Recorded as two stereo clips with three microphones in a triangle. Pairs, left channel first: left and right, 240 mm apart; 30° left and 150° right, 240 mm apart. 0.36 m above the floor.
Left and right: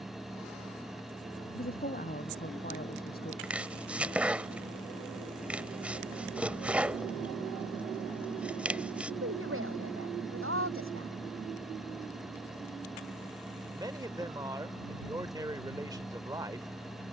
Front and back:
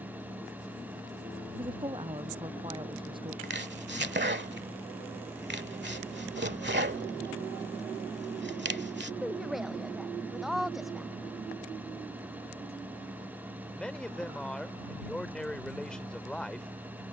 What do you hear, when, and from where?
1.5 s a woman speaking: 140° left
3.4 s chopping: 175° right
9.2 s a woman speaking: 60° right
13.7 s a man speaking: 50° right